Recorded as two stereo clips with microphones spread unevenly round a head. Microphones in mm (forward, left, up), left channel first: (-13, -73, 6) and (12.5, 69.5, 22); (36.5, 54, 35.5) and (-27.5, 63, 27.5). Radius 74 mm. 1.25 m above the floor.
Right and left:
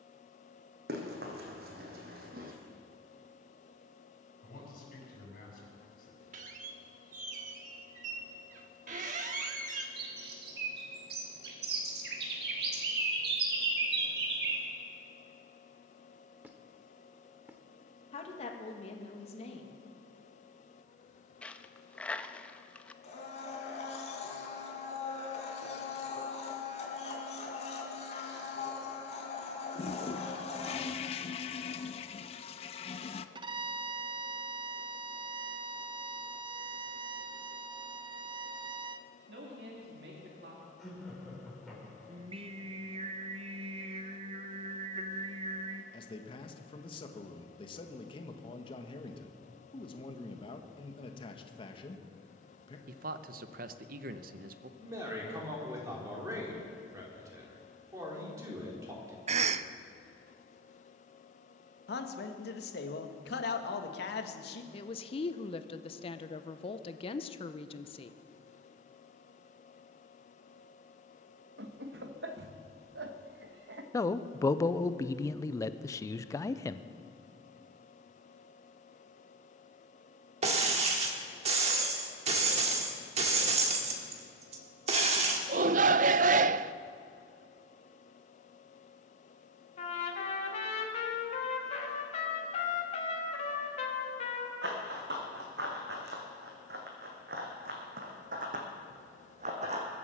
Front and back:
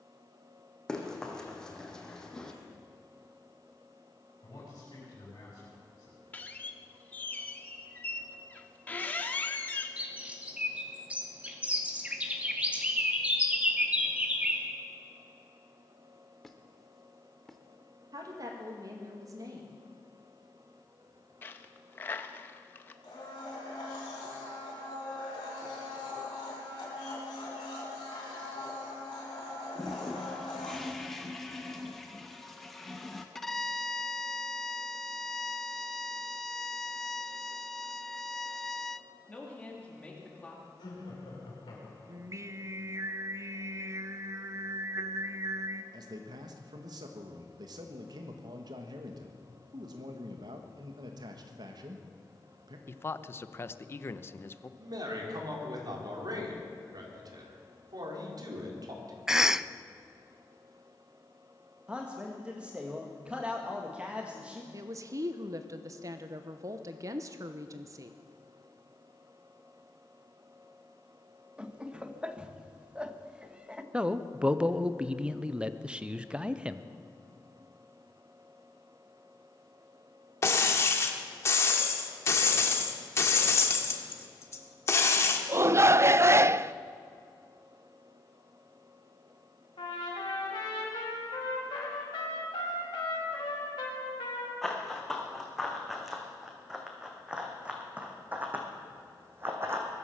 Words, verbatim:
I want to speak to your master, he said. How did that old man know his name? No hand can make the clock. As they passed from the supper room, they suddenly came upon John Harrington, who was wandering about in unattached fashion. He fought to suppress the eagerness in his voice. Mary, come up with a parade, Remington. What are you doing, Toddy? Huntsman to the stable, cut out all the calves and sheep. It was he who lifted the standard of revolt against her regency. So, Bobo obediently let the shoes guide him.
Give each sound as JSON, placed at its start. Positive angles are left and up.
{"t": 0.9, "sound": "running footsteps", "azimuth_deg": 70, "distance_m": 3.5}
{"t": 4.4, "sound": "a man speaking", "azimuth_deg": -65, "distance_m": 7.5}
{"t": 6.3, "sound": "a squeak", "azimuth_deg": 50, "distance_m": 1.3}
{"t": 10.0, "sound": "a bird", "azimuth_deg": 100, "distance_m": 2.0}
{"t": 16.4, "sound": "a squeak", "azimuth_deg": 50, "distance_m": 0.9}
{"t": 18.1, "sound": "a woman speaking", "azimuth_deg": -145, "distance_m": 2.0}
{"t": 21.4, "sound": "a dropped coin", "azimuth_deg": -15, "distance_m": 0.5}
{"t": 23.0, "sound": "a blender", "azimuth_deg": -50, "distance_m": 3.0}
{"t": 29.8, "sound": "a toilet flushing", "azimuth_deg": -80, "distance_m": 0.6}
{"t": 33.4, "sound": "a violin", "azimuth_deg": 85, "distance_m": 0.5}
{"t": 39.3, "sound": "a woman speaking", "azimuth_deg": 60, "distance_m": 2.5}
{"t": 40.8, "sound": "laughter", "azimuth_deg": -10, "distance_m": 5.5}
{"t": 42.1, "sound": "singing", "azimuth_deg": 135, "distance_m": 0.8}
{"t": 45.9, "sound": "a man speaking", "azimuth_deg": -155, "distance_m": 1.4}
{"t": 52.9, "sound": "a man speaking", "azimuth_deg": 45, "distance_m": 0.8}
{"t": 54.8, "sound": "a man speaking", "azimuth_deg": 150, "distance_m": 3.5}
{"t": 59.3, "sound": "a cough", "azimuth_deg": 100, "distance_m": 0.7}
{"t": 61.9, "sound": "a man speaking", "azimuth_deg": -110, "distance_m": 1.6}
{"t": 64.7, "sound": "a woman speaking", "azimuth_deg": -150, "distance_m": 0.8}
{"t": 71.6, "sound": "laughter", "azimuth_deg": 95, "distance_m": 1.3}
{"t": 73.9, "sound": "a man speaking", "azimuth_deg": -140, "distance_m": 0.6}
{"t": 80.4, "sound": "breaking glass", "azimuth_deg": 35, "distance_m": 1.8}
{"t": 85.5, "sound": "a shout", "azimuth_deg": 120, "distance_m": 0.5}
{"t": 89.8, "sound": "a trumpet", "azimuth_deg": -55, "distance_m": 2.0}
{"t": 94.6, "sound": "running footsteps", "azimuth_deg": 75, "distance_m": 4.0}